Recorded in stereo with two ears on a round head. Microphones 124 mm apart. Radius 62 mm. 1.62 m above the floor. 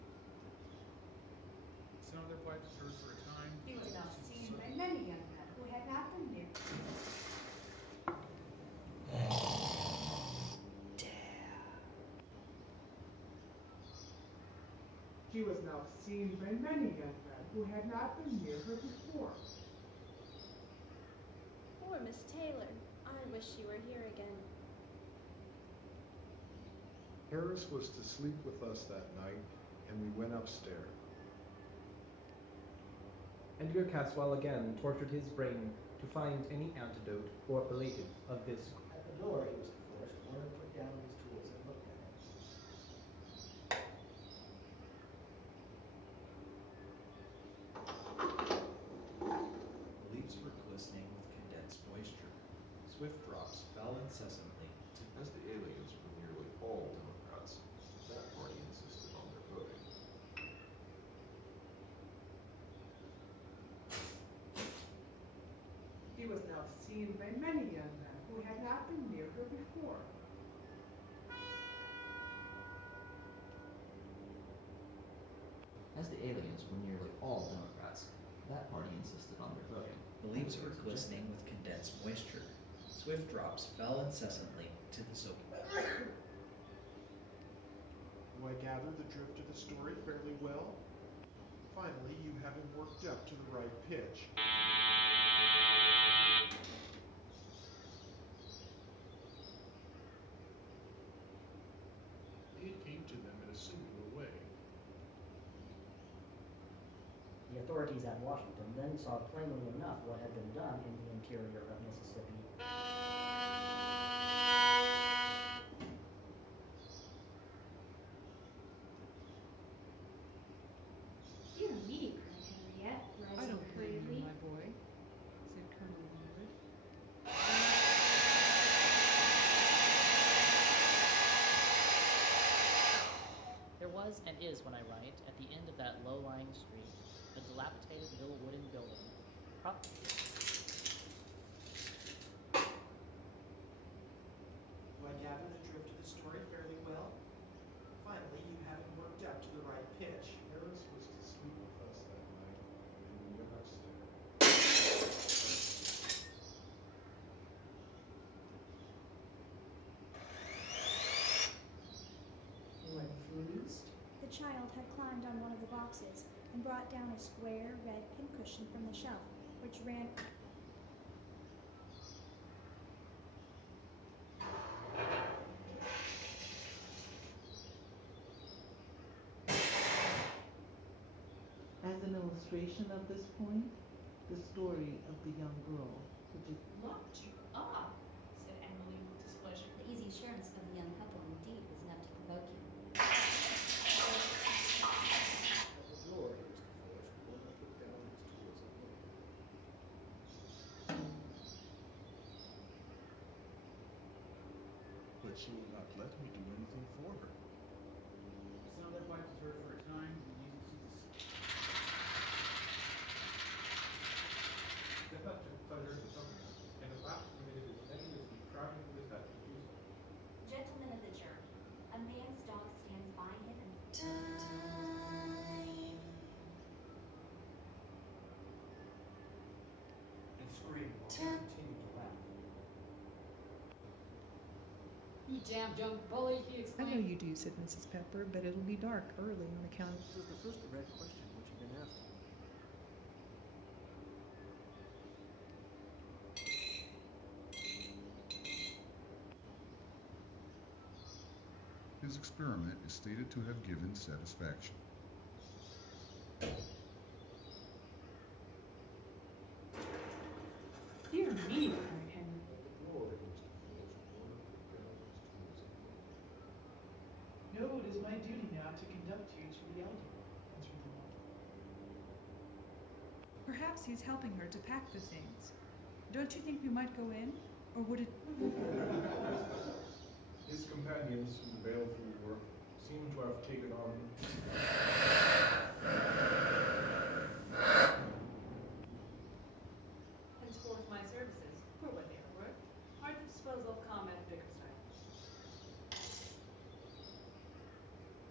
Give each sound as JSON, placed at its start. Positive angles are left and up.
{"t": 2.0, "sound": "a man speaking", "side_deg": -80, "distance_m": 1.1}
{"t": 3.7, "sound": "a woman speaking", "side_deg": -45, "distance_m": 3.0}
{"t": 6.5, "sound": "a splash", "side_deg": -25, "distance_m": 1.2}
{"t": 8.1, "sound": "snoring", "side_deg": -5, "distance_m": 0.6}
{"t": 11.0, "sound": "whispering", "side_deg": -55, "distance_m": 0.8}
{"t": 15.3, "sound": "a woman speaking", "side_deg": 0, "distance_m": 2.5}
{"t": 21.8, "sound": "a woman speaking", "side_deg": 35, "distance_m": 0.8}
{"t": 27.3, "sound": "a man speaking", "side_deg": -10, "distance_m": 1.0}
{"t": 33.6, "sound": "a man speaking", "side_deg": 5, "distance_m": 0.9}
{"t": 38.9, "sound": "a man speaking", "side_deg": -10, "distance_m": 4.0}
{"t": 43.7, "sound": "tapping", "side_deg": -25, "distance_m": 1.6}
{"t": 47.8, "sound": "a sliding door", "side_deg": -5, "distance_m": 1.0}
{"t": 50.0, "sound": "a man speaking", "side_deg": -25, "distance_m": 1.4}
{"t": 55.1, "sound": "a man speaking", "side_deg": -20, "distance_m": 1.5}
{"t": 60.4, "sound": "a piano", "side_deg": 5, "distance_m": 0.8}
{"t": 63.9, "sound": "footsteps", "side_deg": -15, "distance_m": 3.0}
{"t": 66.2, "sound": "a woman speaking", "side_deg": -80, "distance_m": 2.5}
{"t": 71.3, "sound": "a trumpet", "side_deg": -20, "distance_m": 1.0}
{"t": 76.0, "sound": "a man speaking", "side_deg": 30, "distance_m": 1.1}
{"t": 80.2, "sound": "a man speaking", "side_deg": -60, "distance_m": 1.9}
{"t": 85.5, "sound": "a sneeze", "side_deg": -15, "distance_m": 4.0}
{"t": 88.3, "sound": "a man speaking", "side_deg": -30, "distance_m": 1.0}
{"t": 94.4, "sound": "a buzzer", "side_deg": -10, "distance_m": 1.0}
{"t": 96.5, "sound": "a cupboard door", "side_deg": -35, "distance_m": 1.6}
{"t": 102.6, "sound": "a man speaking", "side_deg": -5, "distance_m": 1.7}
{"t": 107.5, "sound": "a man speaking", "side_deg": 0, "distance_m": 3.0}
{"t": 112.6, "sound": "a violin", "side_deg": -5, "distance_m": 0.6}
{"t": 115.7, "sound": "a drawer", "side_deg": -30, "distance_m": 1.7}
{"t": 121.6, "sound": "a woman speaking", "side_deg": -55, "distance_m": 2.5}
{"t": 123.4, "sound": "a woman speaking", "side_deg": -60, "distance_m": 0.8}
{"t": 127.2, "sound": "a hair dryer", "side_deg": -60, "distance_m": 0.9}
{"t": 133.8, "sound": "a man speaking", "side_deg": -35, "distance_m": 0.5}
{"t": 139.8, "sound": "crumpling", "side_deg": -70, "distance_m": 1.4}
{"t": 142.5, "sound": "a snare drum", "side_deg": -40, "distance_m": 4.5}
{"t": 144.9, "sound": "a man speaking", "side_deg": -35, "distance_m": 3.0}
{"t": 150.5, "sound": "a man speaking", "side_deg": -20, "distance_m": 4.0}
{"t": 154.4, "sound": "breaking glass", "side_deg": -45, "distance_m": 1.7}
{"t": 160.1, "sound": "sawing", "side_deg": 50, "distance_m": 0.6}
{"t": 162.8, "sound": "a woman speaking", "side_deg": -20, "distance_m": 2.5}
{"t": 164.2, "sound": "a woman speaking", "side_deg": -50, "distance_m": 1.0}
{"t": 170.2, "sound": "a clap", "side_deg": -20, "distance_m": 3.5}
{"t": 174.4, "sound": "a running tap", "side_deg": -65, "distance_m": 3.0}
{"t": 179.5, "sound": "an explosion", "side_deg": -55, "distance_m": 4.0}
{"t": 181.8, "sound": "a woman speaking", "side_deg": -20, "distance_m": 0.6}
{"t": 186.7, "sound": "a woman speaking", "side_deg": -40, "distance_m": 3.5}
{"t": 189.8, "sound": "a woman speaking", "side_deg": -45, "distance_m": 1.7}
{"t": 192.9, "sound": "dripping", "side_deg": -60, "distance_m": 0.7}
{"t": 195.7, "sound": "a man speaking", "side_deg": -65, "distance_m": 1.5}
{"t": 200.9, "sound": "a snare drum", "side_deg": 20, "distance_m": 1.3}
{"t": 205.2, "sound": "a man speaking", "side_deg": -30, "distance_m": 0.8}
{"t": 208.7, "sound": "a man speaking", "side_deg": -50, "distance_m": 1.3}
{"t": 211.1, "sound": "a rattle", "side_deg": 0, "distance_m": 4.0}
{"t": 215.1, "sound": "a man speaking", "side_deg": 0, "distance_m": 3.0}
{"t": 220.4, "sound": "a woman speaking", "side_deg": -20, "distance_m": 4.0}
{"t": 223.9, "sound": "singing", "side_deg": -25, "distance_m": 1.4}
{"t": 230.4, "sound": "a man speaking", "side_deg": -30, "distance_m": 4.5}
{"t": 235.3, "sound": "a man speaking", "side_deg": -25, "distance_m": 1.7}
{"t": 236.8, "sound": "a woman speaking", "side_deg": -60, "distance_m": 0.5}
{"t": 240.1, "sound": "a man speaking", "side_deg": -25, "distance_m": 0.7}
{"t": 246.4, "sound": "a dropped coin", "side_deg": -5, "distance_m": 1.8}
{"t": 252.0, "sound": "a man speaking", "side_deg": 80, "distance_m": 0.5}
{"t": 256.4, "sound": "a door slam", "side_deg": -70, "distance_m": 2.0}
{"t": 259.7, "sound": "a sliding door", "side_deg": -5, "distance_m": 1.0}
{"t": 261.1, "sound": "a woman speaking", "side_deg": -10, "distance_m": 1.1}
{"t": 262.5, "sound": "a man speaking", "side_deg": -80, "distance_m": 3.0}
{"t": 267.5, "sound": "a woman speaking", "side_deg": -50, "distance_m": 3.5}
{"t": 273.5, "sound": "a woman speaking", "side_deg": 60, "distance_m": 0.7}
{"t": 278.2, "sound": "laughter", "side_deg": -10, "distance_m": 3.5}
{"t": 280.5, "sound": "a man speaking", "side_deg": -25, "distance_m": 3.5}
{"t": 284.2, "sound": "breathing", "side_deg": -65, "distance_m": 1.8}
{"t": 288.0, "sound": "an explosion", "side_deg": -60, "distance_m": 3.0}
{"t": 290.4, "sound": "a woman speaking", "side_deg": -35, "distance_m": 3.5}
{"t": 295.9, "sound": "a dropped coin", "side_deg": -50, "distance_m": 1.7}